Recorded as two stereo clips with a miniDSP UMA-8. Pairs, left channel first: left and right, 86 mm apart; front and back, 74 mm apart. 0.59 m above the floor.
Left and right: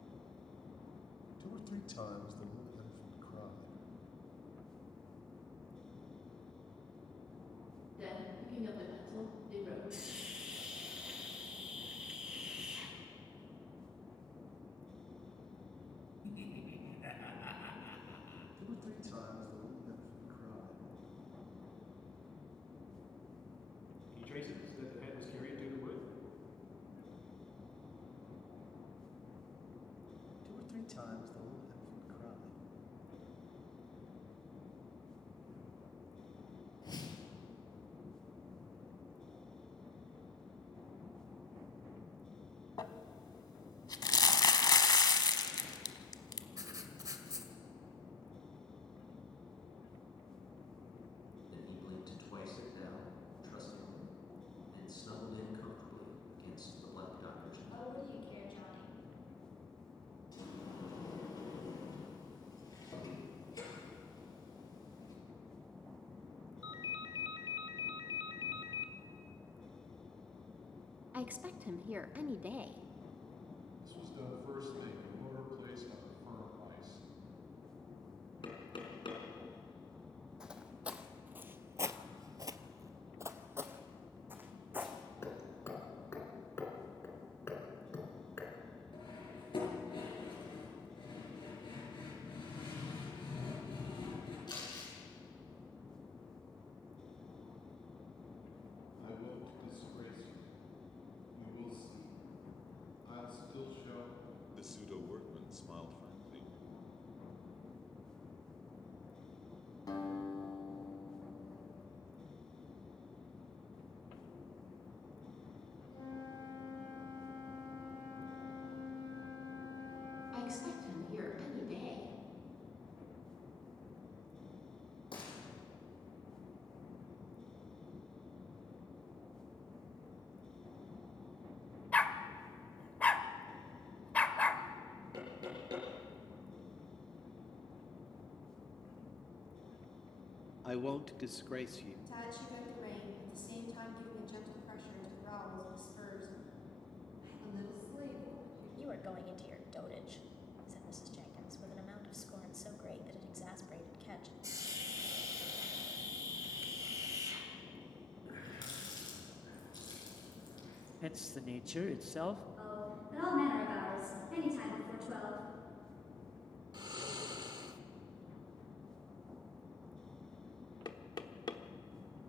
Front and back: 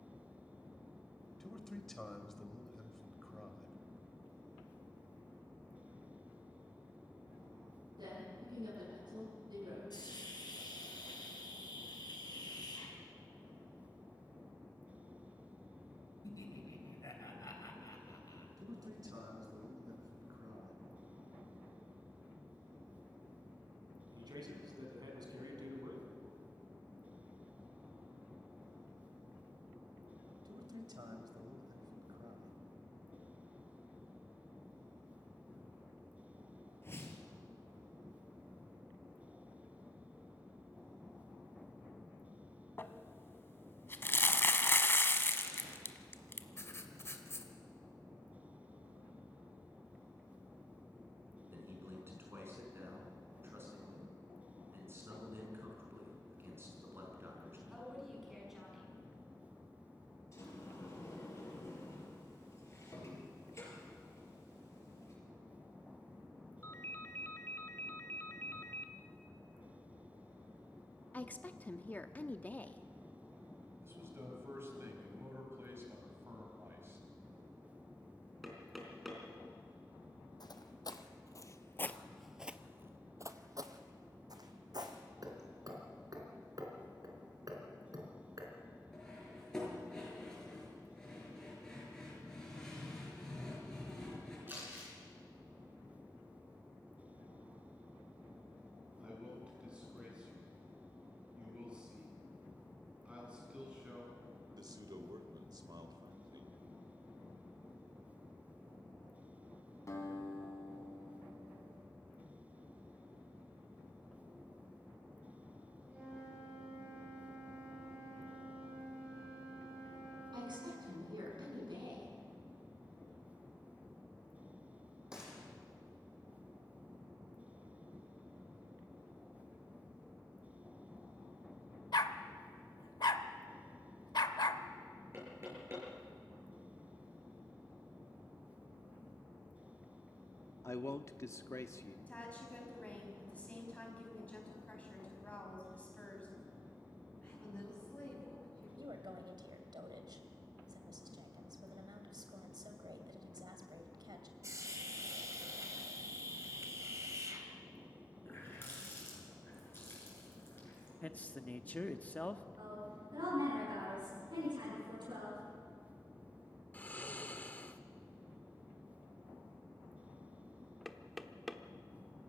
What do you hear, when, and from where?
1.4 s a man speaking: 85° left, 2 m
8.0 s a woman speaking: 165° right, 9 m
9.9 s a hiss: 10° right, 4 m
16.2 s laughter: 35° left, 3 m
18.6 s a man speaking: 145° right, 6.5 m
24.1 s a man speaking: 160° left, 4.5 m
30.4 s a man speaking: 175° left, 2.5 m
36.8 s a whoosh: 55° left, 2 m
42.8 s crumpling: 60° left, 1.0 m
46.6 s writing: 50° right, 1.7 m
51.5 s a man speaking: 125° left, 5 m
57.7 s a woman speaking: 95° left, 7 m
60.3 s a sliding door: 50° left, 6 m
66.6 s a ringtone: 55° right, 1.1 m
71.1 s a woman speaking: 40° right, 0.7 m
73.8 s a man speaking: 125° right, 4.5 m
78.4 s knocking: 90° left, 4 m
80.4 s footsteps: 10° right, 1.6 m; by 85.0 s 160° right, 2.5 m
85.2 s hammering: 150° left, 3.5 m
88.9 s cutlery clinking: 85° left, 7 m
94.5 s crumpling: 120° left, 9 m
99.0 s a man speaking: 105° left, 5.5 m
104.5 s a man speaking: 175° right, 2 m
109.9 s a guitar: 50° left, 3 m
115.9 s a flute: 115° left, 9.5 m
120.3 s a woman speaking: 175° right, 7.5 m
125.1 s a gunshot: 100° left, 5.5 m
131.9 s a dog barking: 15° left, 0.8 m
135.1 s knocking: 125° right, 7.5 m
140.6 s a man speaking: 5° right, 0.7 m
142.1 s a woman speaking: 70° left, 4.5 m
147.2 s a woman speaking: 65° right, 5.5 m
148.8 s a woman speaking: 175° left, 2.5 m
154.4 s a hiss: 135° right, 2.5 m
158.2 s a running tap: 60° left, 6.5 m
161.0 s a man speaking: 20° right, 0.8 m
162.6 s a woman speaking: 170° right, 8.5 m
166.7 s snoring: 65° right, 1.0 m
170.8 s knocking: 90° left, 1.1 m